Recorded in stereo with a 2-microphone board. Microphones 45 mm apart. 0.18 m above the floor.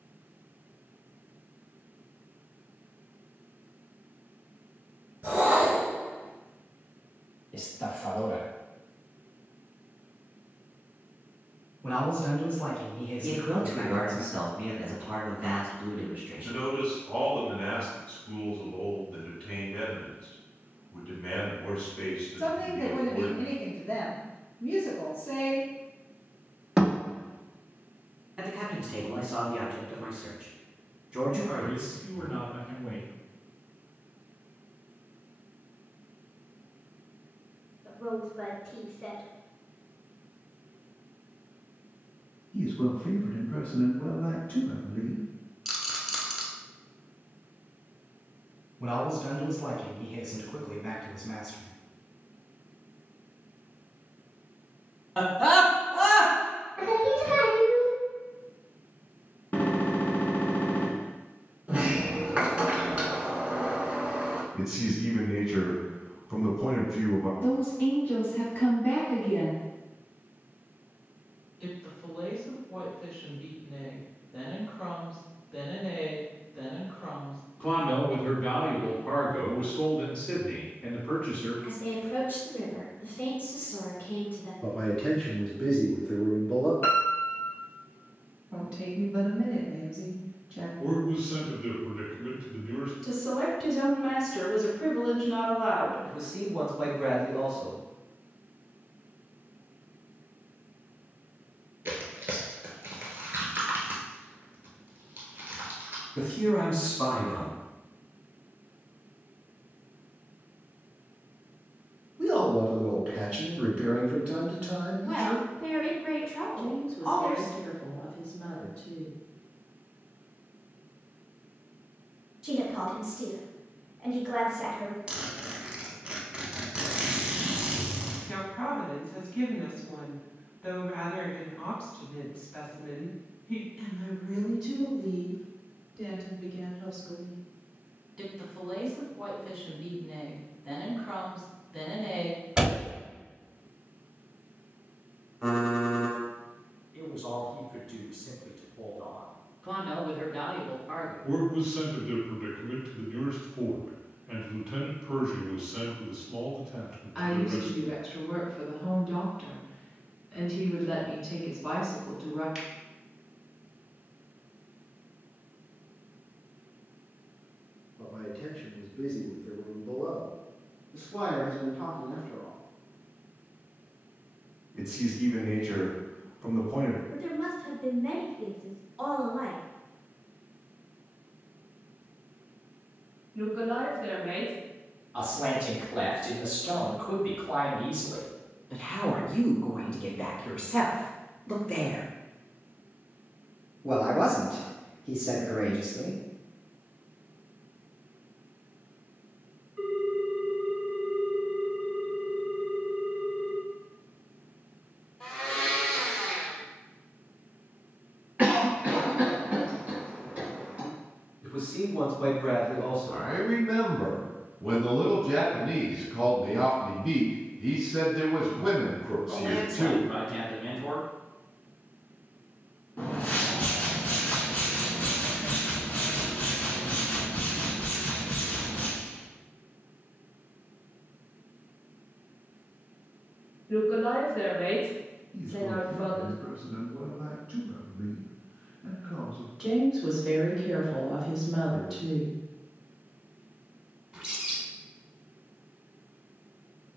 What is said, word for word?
Estafadora. When I was young, it was like any He had grown to regard himself merely as a part of a vast blue To demonstration. notice all the monastic schools of old that obtained eminence would demand more space than could Something be that wouldn't mean afforded. anything to them. Musical, say, At the captain's table, I saw the object of my search. George Sorry, Prince. you were not. I can wait. Rosebud Tea said. He is well favored in person and well liked too, I believe. When all was done to his liking, he hastened quickly back to his master. It sees even nature from the point of view of a Those angels have come back again. Dip the fillets of whitefish in beaten egg, then in crumbs, then in egg, then in crumbs. Clonmel, with her valuable cargo, was sold in Sydney, and the purchaser. As they approached the river, the faint susurrus came to them. But my attention was busy with the room below. Won't take me but a minute, Mimsy. Check. Word was sent of their predicament to the nearest. To select his own master was a privilege not allowed. It was seen once by Bradley also. The Huron spy come. We all want a little patching and repairing from time to time. Well, they're in great trouble. James was All very their... careful of his mother, too. She had called him Stephen, and he glanced at her. Now Providence has given us one, though rather an obstinate specimen. He... Am I really to believe? Danton began huskily. Dip the fillets of whitefish in beaten egg, then in crumbs, then in egg. It was all he could do simply to hold on. Clonmel, with her valuable cargo. Word was sent of their predicament to the nearest fort, and Lieutenant Pershing was sent with a small detachment to I their used rescue. to do extra work for the home doctor, and he would let me take his bicycle to ride. But my attention was busy with the room below. The squire has been talking after all. It sees even nature from the point of... But there must have been many faces, all alike. Look alive there, mate. A slanting cleft in the stone could be climbed easily. But how are you going to get back yourself? Look there. Well, I wasn't, he said courageously. It was seen once by Bradley also. I remember. When the little Japanese called me awfully neat, he said there was women crooks here, too. A landslide, cried Captain Mentor. Look alive there, mate. He's then well our father in person and well liked too, I believe, and comes of... James was very careful of his mother, too.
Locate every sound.
5.2 s a whoosh: 45° right (ahead or behind), 1.7 m
7.5 s a man speaking: 20° left (ahead or behind), 1.8 m
11.8 s a man speaking: 30° left (ahead or behind), 1.4 m
13.2 s a man speaking: 30° right (ahead or behind), 1.9 m
16.4 s a man speaking: 20° left (ahead or behind), 1.3 m
22.4 s a woman speaking: 35° left (ahead or behind), 1.3 m
26.8 s a thud: 15° right (ahead or behind), 1.1 m
28.4 s a man speaking: 25° right (ahead or behind), 1.3 m
31.3 s a man speaking: 30° left (ahead or behind), 1.4 m
37.8 s a woman speaking: 5° right (ahead or behind), 1.6 m
42.5 s a man speaking: 35° left (ahead or behind), 1.8 m
45.6 s a rattle: centre (ahead or behind), 0.6 m
48.8 s a man speaking: 5° left (ahead or behind), 1.2 m
55.2 s a scream: 5° left (ahead or behind), 1.0 m
56.8 s singing: 20° right (ahead or behind), 1.7 m
59.5 s a gunshot: 40° left (ahead or behind), 0.7 m
61.7 s a sliding door: 30° right (ahead or behind), 0.6 m
64.5 s a man speaking: 10° right (ahead or behind), 1.3 m
67.4 s a woman speaking: 40° left (ahead or behind), 1.7 m
71.6 s a woman speaking: 5° right (ahead or behind), 1.9 m
77.6 s a man speaking: 30° left (ahead or behind), 1.4 m
81.6 s a woman speaking: 50° left (ahead or behind), 1.6 m
84.6 s a man speaking: 10° left (ahead or behind), 1.8 m
86.8 s a piano: 60° left (ahead or behind), 1.0 m
88.5 s a woman speaking: 20° right (ahead or behind), 1.7 m
90.8 s a man speaking: 20° right (ahead or behind), 1.3 m
93.0 s a woman speaking: centre (ahead or behind), 1.3 m
96.0 s a man speaking: 15° right (ahead or behind), 1.3 m
101.8 s tearing paper: 55° right (ahead or behind), 0.8 m
106.2 s a man speaking: 20° left (ahead or behind), 1.7 m
112.2 s a man speaking: 25° right (ahead or behind), 1.7 m
115.0 s a woman speaking: 15° left (ahead or behind), 1.0 m
116.6 s a woman speaking: 30° left (ahead or behind), 1.2 m
122.4 s a woman speaking: 15° right (ahead or behind), 1.1 m
125.1 s a zipper: 25° right (ahead or behind), 0.5 m
128.3 s a woman speaking: 30° left (ahead or behind), 1.2 m
133.8 s a woman speaking: centre (ahead or behind), 1.0 m
138.2 s a woman speaking: 15° right (ahead or behind), 1.0 m
142.6 s a door slam: 20° right (ahead or behind), 0.9 m
145.4 s typing on a keyboard: 5° left (ahead or behind), 0.9 m
146.9 s a man speaking: 5° left (ahead or behind), 1.4 m
149.6 s a man speaking: 15° left (ahead or behind), 1.0 m
151.2 s a man speaking: 15° right (ahead or behind), 1.0 m
157.2 s a woman speaking: 5° right (ahead or behind), 1.5 m
162.6 s a finger snap: 15° right (ahead or behind), 0.8 m
168.0 s a man speaking: 15° left (ahead or behind), 1.1 m
170.9 s a man speaking: 10° left (ahead or behind), 1.3 m
174.7 s a man speaking: 15° right (ahead or behind), 1.0 m
177.1 s a woman speaking: 15° right (ahead or behind), 1.2 m
183.3 s a woman speaking: 25° right (ahead or behind), 1.6 m
185.1 s a man speaking: 25° right (ahead or behind), 1.6 m
188.7 s a woman speaking: 20° left (ahead or behind), 1.2 m
193.8 s a man speaking: 5° right (ahead or behind), 1.4 m
199.8 s a ringtone: centre (ahead or behind), 1.1 m
205.2 s a blender: 10° left (ahead or behind), 1.5 m
208.4 s a cough: 35° right (ahead or behind), 1.3 m
211.4 s a man speaking: 35° left (ahead or behind), 1.8 m
213.1 s a man speaking: 5° right (ahead or behind), 1.9 m
219.3 s a man speaking: 5° left (ahead or behind), 1.2 m
223.0 s a whoosh: 35° left (ahead or behind), 1.1 m
233.7 s a woman speaking: 45° left (ahead or behind), 1.7 m
235.3 s a man speaking: 40° right (ahead or behind), 1.5 m
239.6 s a woman speaking: 5° right (ahead or behind), 1.0 m
244.1 s a bird: 20° right (ahead or behind), 1.0 m